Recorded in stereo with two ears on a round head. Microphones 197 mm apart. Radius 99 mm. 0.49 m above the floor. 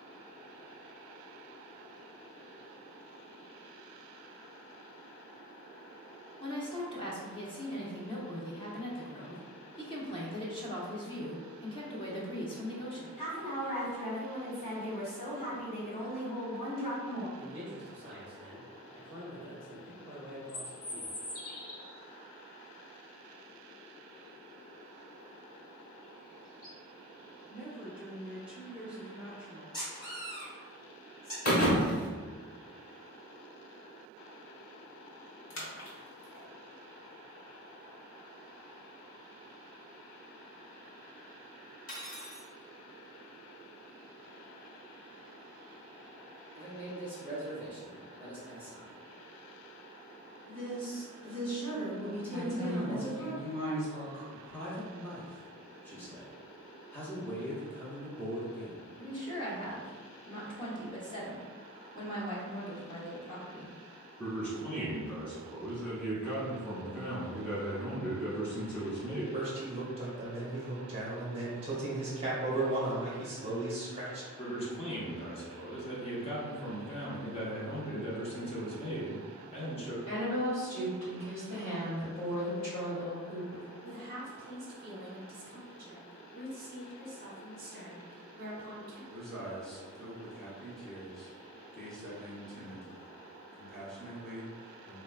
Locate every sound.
6.4 s a woman speaking: 25° left (ahead or behind), 0.7 m
13.2 s a woman speaking: 30° left (ahead or behind), 1.6 m
17.4 s a man speaking: 15° left (ahead or behind), 1.3 m
20.5 s a bird: 40° left (ahead or behind), 0.7 m
27.5 s a woman speaking: 5° right (ahead or behind), 0.6 m
29.7 s a squeak: 20° left (ahead or behind), 1.4 m
31.4 s a thud: 40° left (ahead or behind), 0.8 m
35.5 s a splash: 60° left (ahead or behind), 0.9 m
41.9 s cutlery clinking: 40° left (ahead or behind), 0.7 m
46.5 s a man speaking: 10° left (ahead or behind), 1.3 m
50.5 s a woman speaking: 5° left (ahead or behind), 1.7 m
52.3 s a woman speaking: 50° left (ahead or behind), 1.9 m
54.3 s a man speaking: 10° left (ahead or behind), 0.7 m
59.0 s a woman speaking: 20° left (ahead or behind), 0.8 m
64.2 s a man speaking: 5° left (ahead or behind), 1.2 m
69.3 s a man speaking: 30° right (ahead or behind), 1.0 m
74.4 s a man speaking: 25° left (ahead or behind), 0.8 m
80.1 s a woman speaking: 40° left (ahead or behind), 1.8 m
83.8 s a woman speaking: 45° right (ahead or behind), 1.0 m
89.1 s a man speaking: centre (ahead or behind), 0.8 m